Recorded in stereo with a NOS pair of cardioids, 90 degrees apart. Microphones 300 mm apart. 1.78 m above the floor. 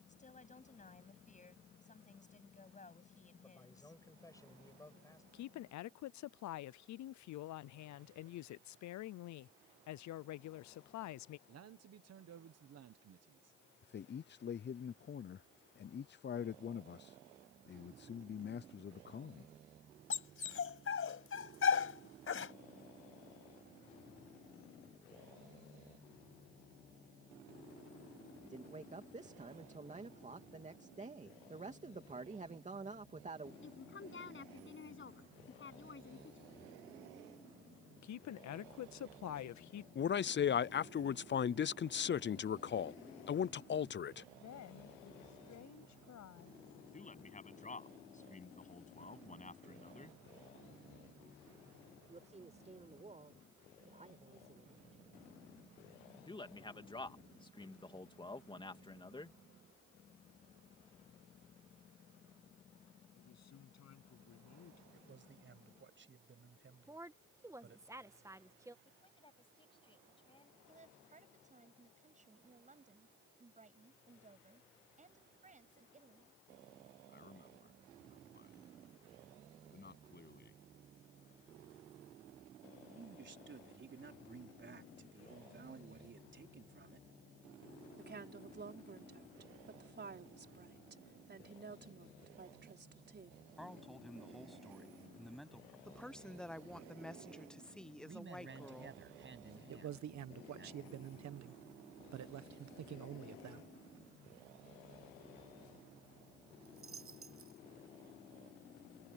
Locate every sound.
0.1 s a woman speaking: 25° left
3.4 s a man speaking: 10° left
5.3 s a woman speaking: 70° left
11.5 s a man speaking: 55° right
13.8 s a man speaking: 35° left
20.1 s a dog barking: 45° left
28.4 s a man speaking: 25° right
33.6 s a woman speaking: 40° left
38.0 s a woman speaking: 70° left
40.0 s a man speaking: 35° left
44.4 s a woman speaking: 65° left
46.9 s a man speaking: 25° left
52.1 s a woman speaking: 20° right
56.3 s a man speaking: 15° left
63.2 s a man speaking: 60° left
64.9 s a man speaking: 40° right
66.9 s a woman speaking: 10° right
68.8 s a woman speaking: 15° left
70.7 s a woman speaking: 25° right
77.1 s a man speaking: 35° left
83.0 s a man speaking: 40° right
88.0 s a woman speaking: 35° right
93.6 s a man speaking: straight ahead
95.8 s a woman speaking: 5° left
98.1 s a man speaking: 40° right
99.7 s a man speaking: 65° right
106.7 s a dropped coin: 50° right